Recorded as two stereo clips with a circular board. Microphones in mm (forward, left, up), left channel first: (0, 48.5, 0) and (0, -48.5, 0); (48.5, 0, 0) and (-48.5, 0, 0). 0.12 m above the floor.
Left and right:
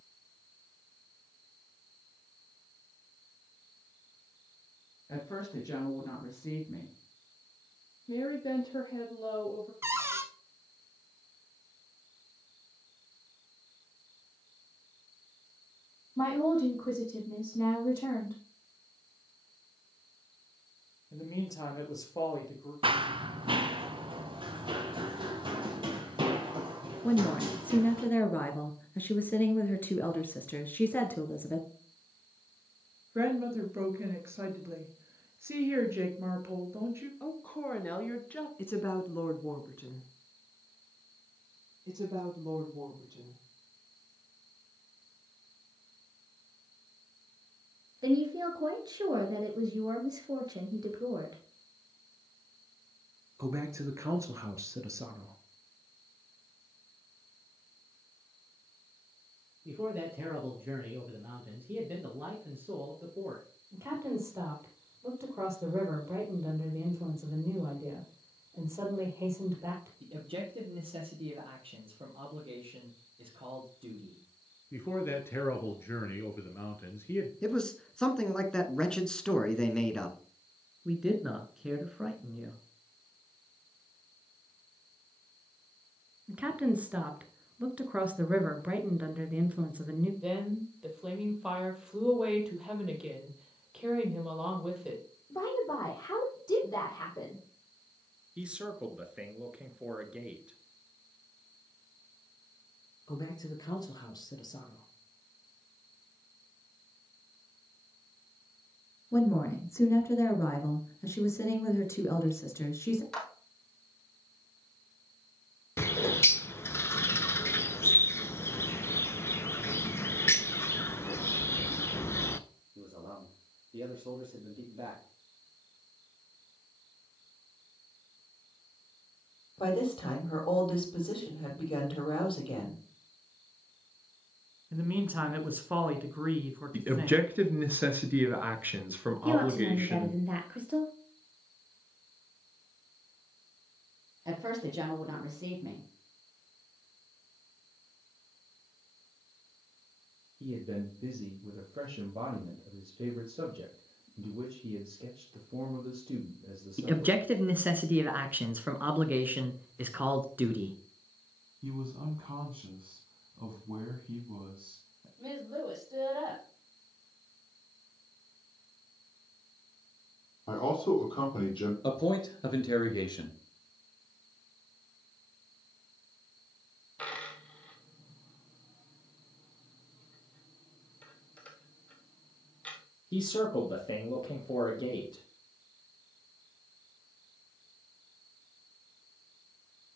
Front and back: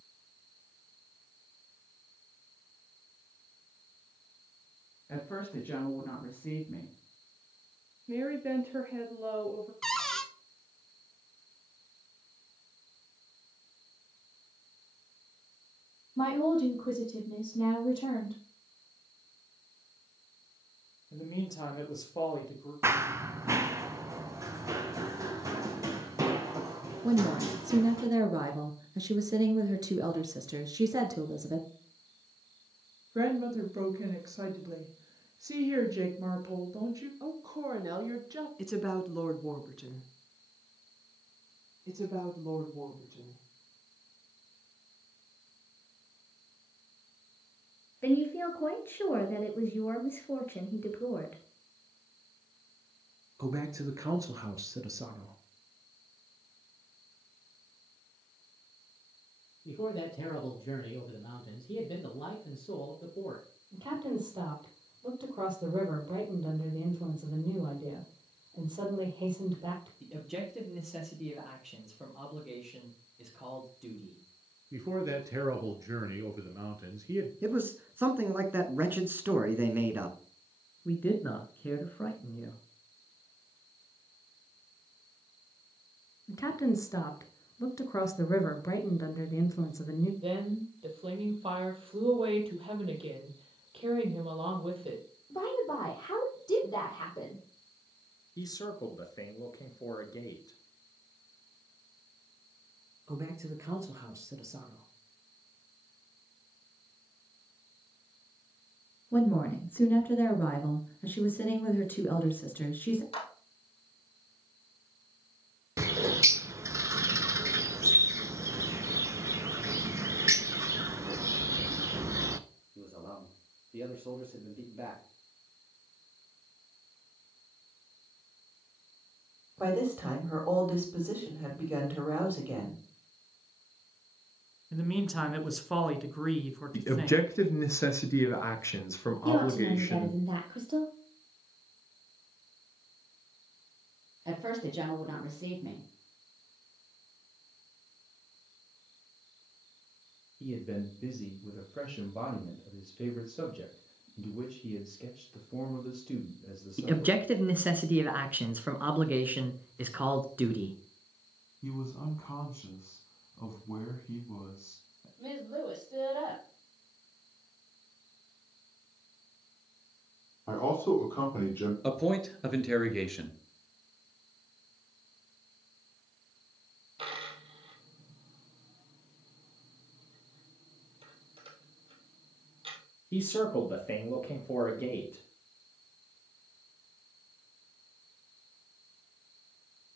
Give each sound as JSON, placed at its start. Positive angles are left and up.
{"t": 5.1, "sound": "a woman speaking", "azimuth_deg": 55, "distance_m": 2.0}
{"t": 8.1, "sound": "a woman speaking", "azimuth_deg": 115, "distance_m": 2.0}
{"t": 9.8, "sound": "a cupboard door", "azimuth_deg": -80, "distance_m": 1.0}
{"t": 16.2, "sound": "a woman speaking", "azimuth_deg": 40, "distance_m": 3.5}
{"t": 21.1, "sound": "a man speaking", "azimuth_deg": 45, "distance_m": 2.5}
{"t": 22.8, "sound": "running footsteps", "azimuth_deg": -115, "distance_m": 0.7}
{"t": 27.0, "sound": "a woman speaking", "azimuth_deg": 150, "distance_m": 1.6}
{"t": 33.1, "sound": "a woman speaking", "azimuth_deg": -145, "distance_m": 2.0}
{"t": 37.2, "sound": "a woman speaking", "azimuth_deg": 160, "distance_m": 1.5}
{"t": 38.6, "sound": "a woman speaking", "azimuth_deg": 80, "distance_m": 1.2}
{"t": 41.9, "sound": "a woman speaking", "azimuth_deg": -130, "distance_m": 3.5}
{"t": 48.0, "sound": "a woman speaking", "azimuth_deg": -60, "distance_m": 2.0}
{"t": 53.4, "sound": "a man speaking", "azimuth_deg": -140, "distance_m": 1.6}
{"t": 59.6, "sound": "a man speaking", "azimuth_deg": -30, "distance_m": 2.5}
{"t": 63.7, "sound": "a woman speaking", "azimuth_deg": -150, "distance_m": 3.5}
{"t": 70.0, "sound": "a man speaking", "azimuth_deg": -90, "distance_m": 3.0}
{"t": 74.7, "sound": "a man speaking", "azimuth_deg": 145, "distance_m": 1.5}
{"t": 77.4, "sound": "a man speaking", "azimuth_deg": 160, "distance_m": 1.1}
{"t": 80.8, "sound": "a man speaking", "azimuth_deg": -15, "distance_m": 1.2}
{"t": 86.3, "sound": "a woman speaking", "azimuth_deg": -25, "distance_m": 1.4}
{"t": 90.2, "sound": "a woman speaking", "azimuth_deg": -175, "distance_m": 3.0}
{"t": 95.3, "sound": "a woman speaking", "azimuth_deg": 45, "distance_m": 4.0}
{"t": 98.4, "sound": "a man speaking", "azimuth_deg": -15, "distance_m": 1.4}
{"t": 103.1, "sound": "a man speaking", "azimuth_deg": 125, "distance_m": 2.5}
{"t": 109.1, "sound": "a woman speaking", "azimuth_deg": 55, "distance_m": 2.0}
{"t": 113.1, "sound": "a clap", "azimuth_deg": 10, "distance_m": 3.0}
{"t": 115.8, "sound": "a bird", "azimuth_deg": 140, "distance_m": 0.5}
{"t": 122.8, "sound": "a man speaking", "azimuth_deg": -115, "distance_m": 3.5}
{"t": 129.6, "sound": "a woman speaking", "azimuth_deg": 110, "distance_m": 4.0}
{"t": 134.7, "sound": "a man speaking", "azimuth_deg": -85, "distance_m": 1.3}
{"t": 136.7, "sound": "a man speaking", "azimuth_deg": -35, "distance_m": 1.2}
{"t": 139.2, "sound": "a woman speaking", "azimuth_deg": -165, "distance_m": 2.5}
{"t": 144.2, "sound": "a woman speaking", "azimuth_deg": -135, "distance_m": 3.0}
{"t": 150.4, "sound": "a man speaking", "azimuth_deg": -85, "distance_m": 2.5}
{"t": 156.8, "sound": "a man speaking", "azimuth_deg": -135, "distance_m": 1.1}
{"t": 161.6, "sound": "a man speaking", "azimuth_deg": -65, "distance_m": 4.5}
{"t": 165.2, "sound": "a woman speaking", "azimuth_deg": -135, "distance_m": 4.5}
{"t": 170.5, "sound": "a man speaking", "azimuth_deg": 65, "distance_m": 3.5}
{"t": 171.8, "sound": "a man speaking", "azimuth_deg": 85, "distance_m": 1.6}
{"t": 177.0, "sound": "a dropped coin", "azimuth_deg": 165, "distance_m": 1.8}
{"t": 183.1, "sound": "a man speaking", "azimuth_deg": 65, "distance_m": 2.5}